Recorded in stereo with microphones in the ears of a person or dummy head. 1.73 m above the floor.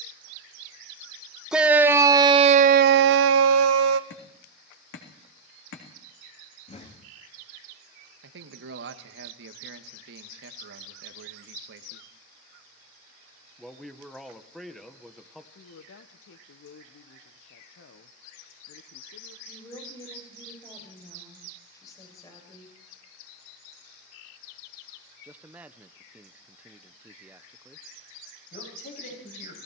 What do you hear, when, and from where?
1.5 s a shout: centre (ahead or behind), 1.0 m; by 4.0 s 75° right (ahead or behind), 0.9 m
4.1 s hammering: 55° left (ahead or behind), 3.5 m
6.7 s an explosion: 30° left (ahead or behind), 2 m
8.2 s a man speaking: 60° right (ahead or behind), 1.9 m
13.6 s a man speaking: 5° left (ahead or behind), 1.5 m
15.6 s a woman speaking: 70° left (ahead or behind), 1.0 m
19.5 s a woman speaking: 25° left (ahead or behind), 7.5 m
25.2 s a man speaking: 5° right (ahead or behind), 0.9 m
28.5 s a man speaking: 60° left (ahead or behind), 8 m